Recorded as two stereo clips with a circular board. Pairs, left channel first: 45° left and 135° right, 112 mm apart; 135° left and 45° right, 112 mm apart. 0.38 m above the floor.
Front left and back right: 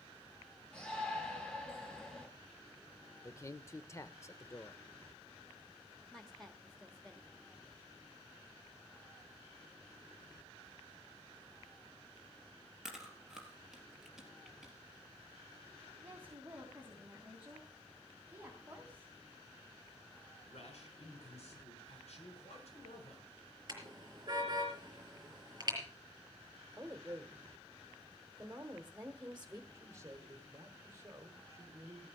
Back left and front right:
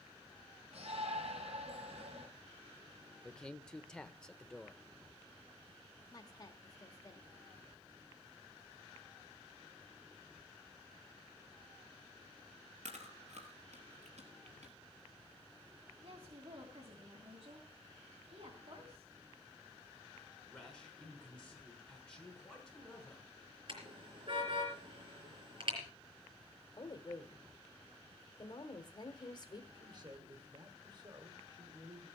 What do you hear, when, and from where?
0.7 s a shout: 35° right, 3.5 m
3.2 s a man speaking: 60° left, 0.9 m
6.1 s a woman speaking: 125° left, 1.3 m
12.8 s chewing: 50° right, 3 m
16.0 s a woman speaking: 60° right, 3.5 m
20.5 s a man speaking: 50° left, 5.5 m
23.7 s a car horn: 80° right, 4 m
26.8 s a woman speaking: 160° left, 1.2 m
29.7 s a man speaking: 80° right, 2 m